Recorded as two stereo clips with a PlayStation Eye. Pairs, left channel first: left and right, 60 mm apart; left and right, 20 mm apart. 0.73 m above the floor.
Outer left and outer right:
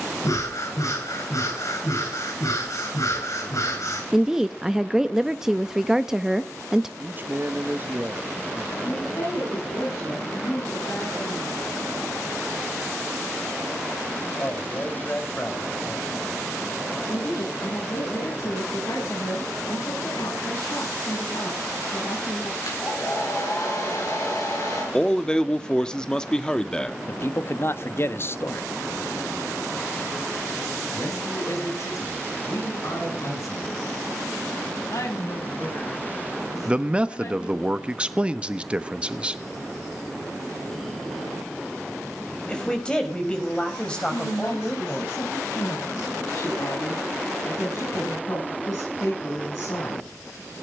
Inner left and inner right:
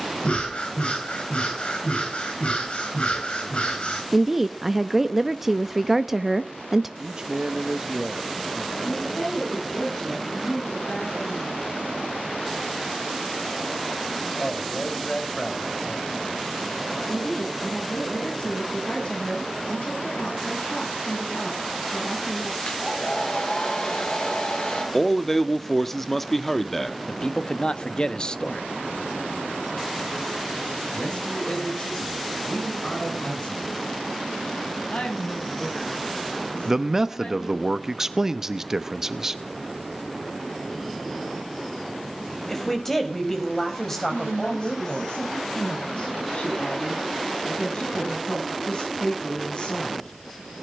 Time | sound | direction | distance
0.2 | breathing | 60° left (ahead or behind) | 8.5 m
4.1 | a woman speaking | 10° right (ahead or behind) | 0.7 m
7.0 | a man speaking | 35° right (ahead or behind) | 1.1 m
8.8 | a woman speaking | 75° left (ahead or behind) | 9.5 m
14.4 | a man speaking | 35° left (ahead or behind) | 4 m
17.1 | a woman speaking | 70° left (ahead or behind) | 7 m
22.6 | a hair dryer | 75° left (ahead or behind) | 7 m
24.9 | a man speaking | 15° left (ahead or behind) | 1.0 m
27.1 | a man speaking | 40° left (ahead or behind) | 0.8 m
30.9 | a man speaking | 60° left (ahead or behind) | 8.5 m
34.9 | a woman speaking | 55° left (ahead or behind) | 4.5 m
36.6 | a man speaking | 20° right (ahead or behind) | 0.9 m
42.5 | a woman speaking | 15° left (ahead or behind) | 4.5 m
44.1 | a woman speaking | 85° left | 8 m